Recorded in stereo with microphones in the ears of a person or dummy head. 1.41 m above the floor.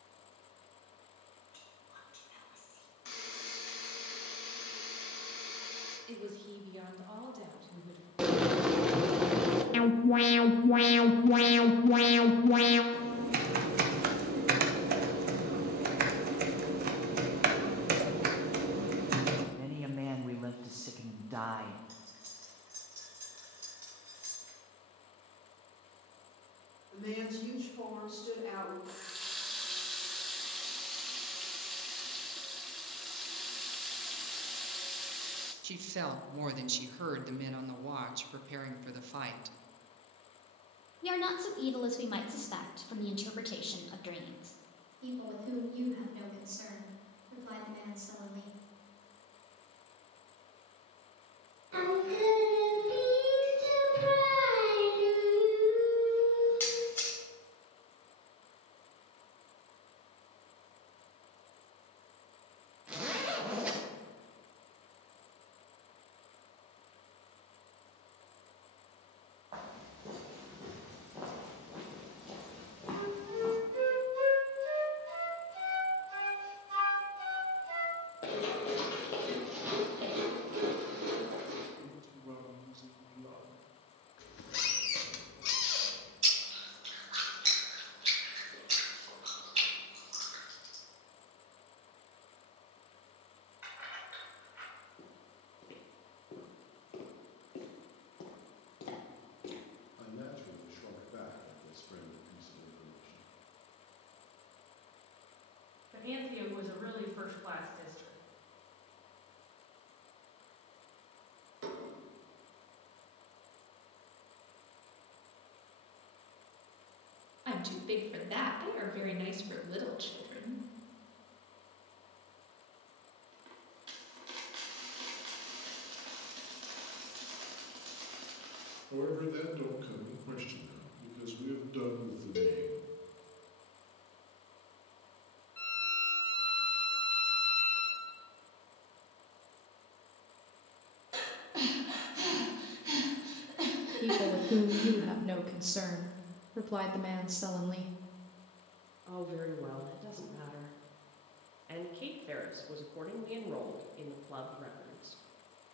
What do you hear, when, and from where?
1.5 s whispering: 45° left (ahead or behind), 2.5 m
3.0 s a buzzer: 55° left (ahead or behind), 1.7 m
6.1 s a woman speaking: 30° right (ahead or behind), 1.7 m
8.2 s boiling: 10° right (ahead or behind), 0.6 m
9.7 s an alarm: 30° left (ahead or behind), 0.6 m
12.9 s typing on a keyboard: 50° right (ahead or behind), 0.6 m
19.6 s a man speaking: 15° right (ahead or behind), 0.5 m
21.9 s cutlery clinking: 15° right (ahead or behind), 0.9 m
26.9 s a woman speaking: 25° left (ahead or behind), 4 m
28.9 s a running tap: centre (ahead or behind), 0.5 m
35.6 s a woman speaking: 65° right (ahead or behind), 0.7 m
41.0 s a woman speaking: 25° left (ahead or behind), 1.1 m
45.0 s a woman speaking: 80° right, 4 m
51.7 s singing: 85° right, 3.5 m
56.6 s a camera shutter: 10° left (ahead or behind), 1.8 m
62.9 s a zipper: 10° right (ahead or behind), 1.3 m
69.5 s footsteps: 30° right (ahead or behind), 4 m; by 73.5 s 10° left (ahead or behind), 4 m
72.9 s a flute: 35° right (ahead or behind), 3 m
78.2 s running footsteps: 40° left (ahead or behind), 2.5 m; by 81.7 s 60° right (ahead or behind), 3.5 m
81.8 s a woman speaking: 25° right (ahead or behind), 2.5 m
84.2 s a squeak: 60° left (ahead or behind), 1.2 m
86.2 s chewing: 35° right (ahead or behind), 3 m
90.2 s a clink: 25° left (ahead or behind), 3.5 m
93.6 s keys jangling: 15° right (ahead or behind), 3.5 m
95.0 s footsteps: 10° left (ahead or behind), 2 m; by 99.6 s 55° left (ahead or behind), 2.5 m
100.0 s a man speaking: 80° left, 1.3 m
105.9 s a woman speaking: 20° right (ahead or behind), 2.5 m
111.6 s dishes clattering: 70° right (ahead or behind), 1.2 m
117.5 s a woman speaking: 35° right (ahead or behind), 2.0 m
123.3 s a dropped coin: 25° right (ahead or behind), 1.1 m
128.9 s a man speaking: 75° right (ahead or behind), 2.0 m
132.3 s a cowbell: 60° left (ahead or behind), 1.7 m
135.6 s a violin: 5° left (ahead or behind), 1.0 m
141.1 s breathing: 25° right (ahead or behind), 1.7 m
144.0 s a woman speaking: 5° right (ahead or behind), 0.6 m
149.1 s a woman speaking: 15° right (ahead or behind), 0.9 m